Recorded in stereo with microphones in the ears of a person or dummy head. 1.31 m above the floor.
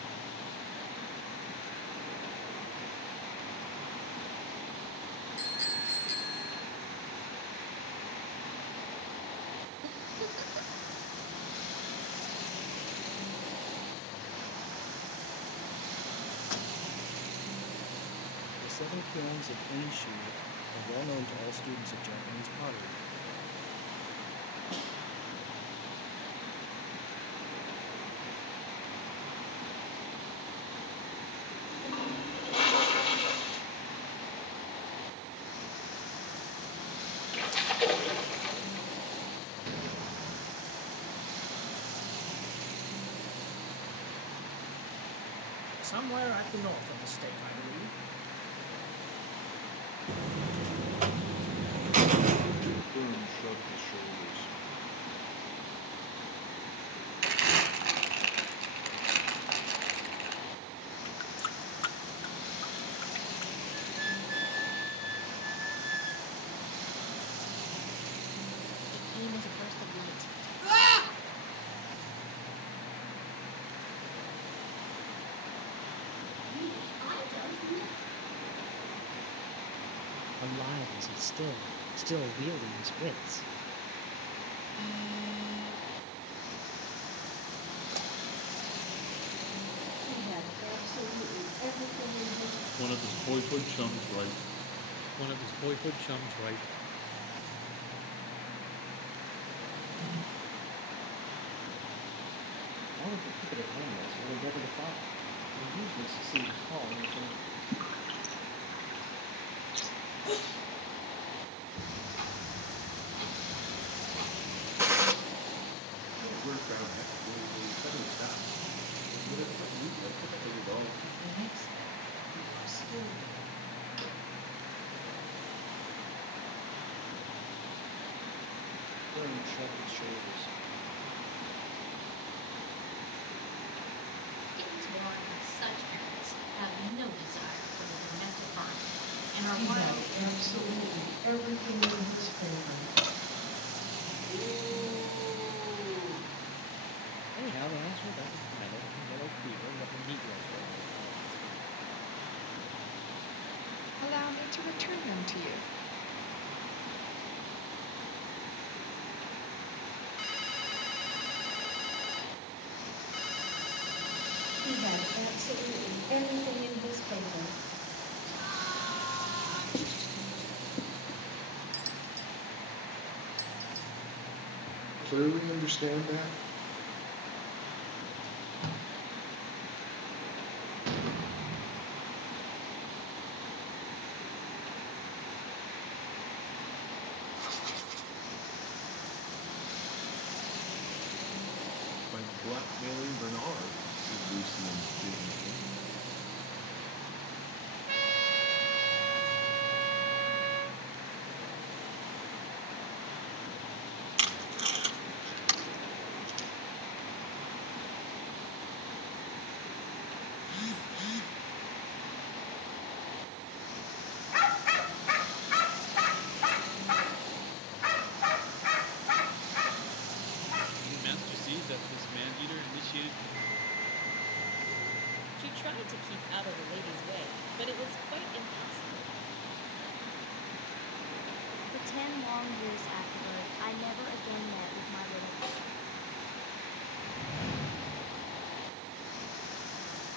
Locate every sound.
5.4 s a bicycle bell: 15° right (ahead or behind), 5 m
9.8 s a giggle: 75° right (ahead or behind), 1.0 m
16.5 s a pop: 60° left (ahead or behind), 1.5 m
18.6 s a man speaking: 50° left (ahead or behind), 0.9 m
24.7 s a snare drum: 35° right (ahead or behind), 6.5 m
31.7 s a toilet flushing: 25° left (ahead or behind), 3 m
37.3 s a splash: centre (ahead or behind), 3.5 m
39.7 s an explosion: 45° right (ahead or behind), 1.3 m
45.8 s a man speaking: 60° right (ahead or behind), 1.5 m
50.1 s a buzzer: 45° right (ahead or behind), 0.7 m
52.9 s a man speaking: 40° left (ahead or behind), 1.7 m
57.2 s crumpling: 60° right (ahead or behind), 2.5 m
61.0 s a running tap: 20° left (ahead or behind), 0.8 m
63.7 s a flute: 85° right, 7 m
68.9 s a woman speaking: 50° left (ahead or behind), 1.0 m
70.6 s a scream: 90° right, 4.5 m
76.5 s a woman speaking: 60° right (ahead or behind), 9.5 m
80.4 s a man speaking: 35° right (ahead or behind), 1.1 m
84.8 s an alarm: 10° right (ahead or behind), 6.5 m
87.9 s a pop: 65° right (ahead or behind), 2.5 m
90.1 s a woman speaking: 25° right (ahead or behind), 3.5 m
92.8 s a man speaking: 30° left (ahead or behind), 1.8 m
95.2 s a man speaking: 45° left (ahead or behind), 0.6 m
99.8 s a drawer: 40° right (ahead or behind), 0.7 m
103.0 s a man speaking: 20° right (ahead or behind), 1.5 m
106.3 s a gasp: 35° right (ahead or behind), 7 m
110.2 s a sneeze: 30° left (ahead or behind), 1.9 m
111.8 s ticking: 55° right (ahead or behind), 6 m
114.8 s a gunshot: 15° right (ahead or behind), 1.3 m
116.2 s a man speaking: 55° right (ahead or behind), 2.5 m
121.0 s a woman speaking: 65° right (ahead or behind), 6.5 m
124.0 s a drawer: 80° right, 8.5 m
129.1 s a man speaking: 40° right (ahead or behind), 1.8 m
134.6 s a woman speaking: 80° right, 5 m
139.6 s a woman speaking: 75° right (ahead or behind), 8.5 m
141.8 s a clunk: 25° right (ahead or behind), 6 m
144.2 s a shout: 20° right (ahead or behind), 8 m
147.4 s a man speaking: 35° left (ahead or behind), 0.6 m
154.0 s a woman speaking: 65° left (ahead or behind), 1.5 m
160.2 s a ringtone: centre (ahead or behind), 2.5 m
164.7 s a woman speaking: 35° right (ahead or behind), 7.5 m
168.2 s a scream: 80° right, 6.5 m
169.7 s writing: 25° left (ahead or behind), 2.5 m
171.7 s a bell: 10° right (ahead or behind), 0.8 m
174.7 s a man speaking: 30° right (ahead or behind), 3.5 m
178.2 s tape being pulled: 65° right (ahead or behind), 4.5 m
180.9 s an explosion: 60° right (ahead or behind), 0.9 m
187.3 s writing: 65° right (ahead or behind), 3 m
192.1 s a man speaking: centre (ahead or behind), 1.5 m
197.9 s a trumpet: 35° right (ahead or behind), 1.3 m
204.2 s tape being pulled: 35° right (ahead or behind), 1.6 m
210.4 s a phone buzzing: 30° left (ahead or behind), 1.7 m
214.3 s a dog barking: 55° left (ahead or behind), 1.8 m
220.8 s a man speaking: 40° right (ahead or behind), 1.0 m
223.2 s a bell: 65° right (ahead or behind), 9 m
225.4 s a woman speaking: 30° right (ahead or behind), 0.8 m
231.7 s a woman speaking: 60° left (ahead or behind), 1.0 m
235.4 s a snare drum: 15° left (ahead or behind), 4 m
237.0 s a whoosh: 15° left (ahead or behind), 5 m